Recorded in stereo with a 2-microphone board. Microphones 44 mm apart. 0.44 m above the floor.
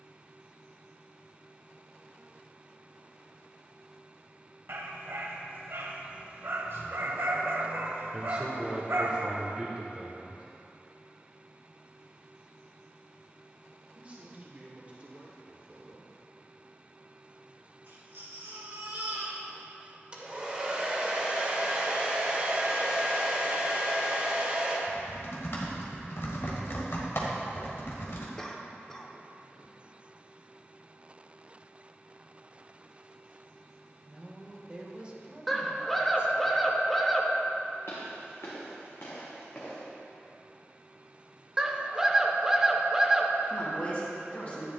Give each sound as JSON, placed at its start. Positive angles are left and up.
{"t": 4.7, "sound": "a dog barking", "side_deg": -65, "distance_m": 0.8}
{"t": 8.1, "sound": "a man speaking", "side_deg": -30, "distance_m": 0.9}
{"t": 13.9, "sound": "a man speaking", "side_deg": -30, "distance_m": 0.8}
{"t": 17.9, "sound": "a baby crying", "side_deg": -60, "distance_m": 1.7}
{"t": 20.1, "sound": "a hair dryer", "side_deg": -25, "distance_m": 1.6}
{"t": 24.9, "sound": "typing on a keyboard", "side_deg": 65, "distance_m": 1.4}
{"t": 28.4, "sound": "a cough", "side_deg": 15, "distance_m": 0.8}
{"t": 34.1, "sound": "a woman speaking", "side_deg": -25, "distance_m": 1.3}
{"t": 35.5, "sound": "a scream", "side_deg": 5, "distance_m": 1.0}
{"t": 37.9, "sound": "footsteps", "side_deg": 80, "distance_m": 2.5}
{"t": 41.6, "sound": "a scream", "side_deg": -10, "distance_m": 0.8}
{"t": 43.5, "sound": "a woman speaking", "side_deg": 35, "distance_m": 2.5}